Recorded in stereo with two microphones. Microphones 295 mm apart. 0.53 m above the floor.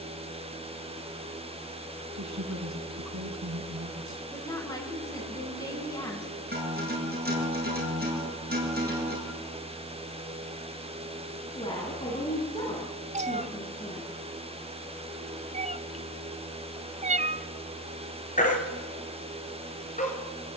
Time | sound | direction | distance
2.2 | a woman speaking | 70° right (ahead or behind) | 5 m
4.3 | a woman speaking | 10° left (ahead or behind) | 6 m
6.5 | a guitar | 30° right (ahead or behind) | 8 m
11.6 | a woman speaking | 20° left (ahead or behind) | 5.5 m
13.1 | a cat meowing | 25° right (ahead or behind) | 0.7 m
18.4 | a baby crying | 25° left (ahead or behind) | 4 m